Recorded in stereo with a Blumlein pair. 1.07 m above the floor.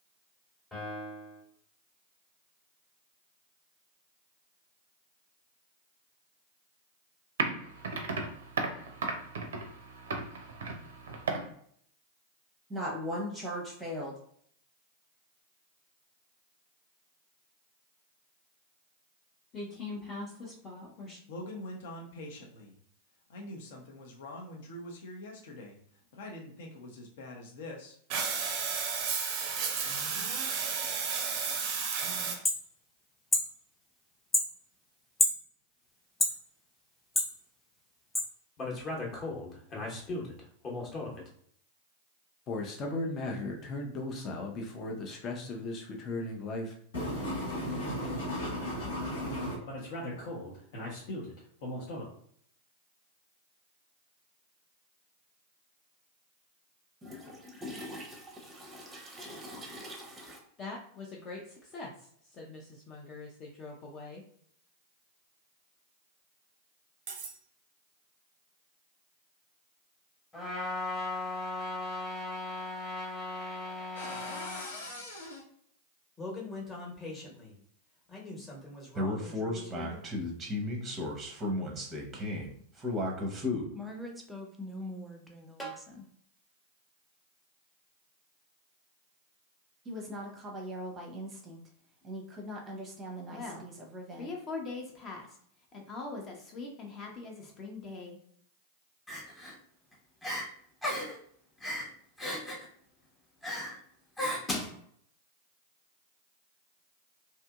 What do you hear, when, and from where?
0.7 s a piano: 15° left, 1.2 m
7.4 s typing on a keyboard: 65° right, 0.5 m
12.7 s a woman speaking: 15° right, 0.7 m
19.5 s a woman speaking: 30° left, 0.8 m
21.3 s a man speaking: 55° left, 0.7 m
28.1 s breathing: 45° right, 0.5 m
32.5 s hammering: 15° left, 0.6 m
38.6 s a man speaking: 30° left, 1.0 m
42.5 s a man speaking: 30° left, 0.5 m
46.9 s writing: 65° left, 1.4 m
49.6 s a man speaking: 50° left, 0.7 m
57.0 s a toilet flushing: 15° right, 0.7 m
60.6 s a woman speaking: 30° left, 0.5 m
67.1 s cutlery clinking: 50° right, 0.6 m
70.3 s a trumpet: 15° left, 1.2 m
74.0 s a cupboard door: 65° left, 0.7 m
76.2 s a man speaking: 20° left, 1.1 m
79.0 s a man speaking: 15° right, 0.7 m
83.7 s a woman speaking: straight ahead, 0.5 m
85.6 s a snare drum: 10° left, 0.8 m
89.8 s a woman speaking: 20° right, 0.7 m
93.3 s a woman speaking: 30° left, 0.7 m
99.1 s crying: 10° left, 1.2 m
104.5 s crushing: 15° left, 0.7 m